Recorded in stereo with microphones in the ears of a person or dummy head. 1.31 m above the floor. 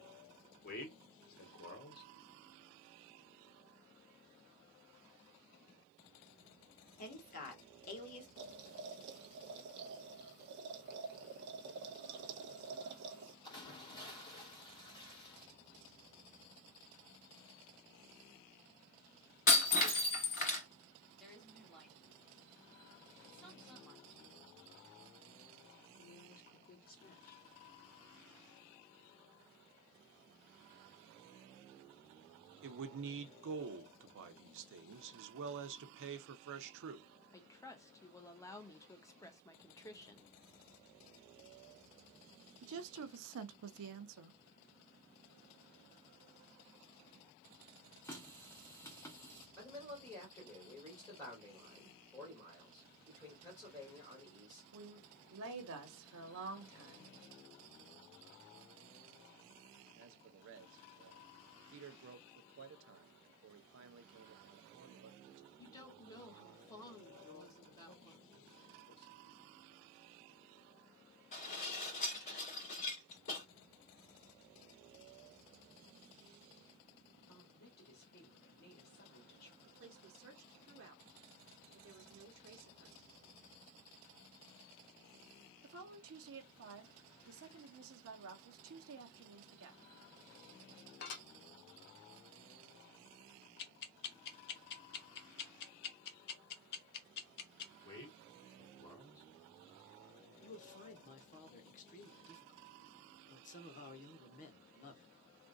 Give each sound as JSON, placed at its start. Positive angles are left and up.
{"t": 0.6, "sound": "a man speaking", "side_deg": 60, "distance_m": 1.6}
{"t": 7.0, "sound": "a woman speaking", "side_deg": 55, "distance_m": 1.6}
{"t": 8.4, "sound": "boiling", "side_deg": -50, "distance_m": 0.6}
{"t": 13.4, "sound": "a splash", "side_deg": 30, "distance_m": 1.9}
{"t": 19.5, "sound": "breaking glass", "side_deg": 50, "distance_m": 2.5}
{"t": 21.2, "sound": "a woman speaking", "side_deg": 10, "distance_m": 1.7}
{"t": 26.0, "sound": "a woman speaking", "side_deg": 40, "distance_m": 0.8}
{"t": 32.6, "sound": "a man speaking", "side_deg": -70, "distance_m": 0.7}
{"t": 37.3, "sound": "a woman speaking", "side_deg": 10, "distance_m": 0.5}
{"t": 42.6, "sound": "a woman speaking", "side_deg": -80, "distance_m": 0.7}
{"t": 48.0, "sound": "a running tap", "side_deg": 5, "distance_m": 0.7}
{"t": 49.6, "sound": "a man speaking", "side_deg": 20, "distance_m": 1.9}
{"t": 54.7, "sound": "a woman speaking", "side_deg": -60, "distance_m": 1.1}
{"t": 60.0, "sound": "a man speaking", "side_deg": -55, "distance_m": 0.6}
{"t": 65.6, "sound": "a woman speaking", "side_deg": 25, "distance_m": 1.7}
{"t": 67.2, "sound": "a man speaking", "side_deg": 65, "distance_m": 1.7}
{"t": 71.3, "sound": "dishes clattering", "side_deg": 50, "distance_m": 2.0}
{"t": 77.3, "sound": "a woman speaking", "side_deg": 60, "distance_m": 1.7}
{"t": 79.6, "sound": "a woman speaking", "side_deg": -60, "distance_m": 1.0}
{"t": 85.6, "sound": "a woman speaking", "side_deg": -65, "distance_m": 0.7}
{"t": 91.0, "sound": "dishes clattering", "side_deg": 45, "distance_m": 0.6}
{"t": 93.6, "sound": "ticking", "side_deg": 65, "distance_m": 0.7}
{"t": 97.8, "sound": "a man speaking", "side_deg": 25, "distance_m": 2.5}
{"t": 100.4, "sound": "a man speaking", "side_deg": 45, "distance_m": 0.8}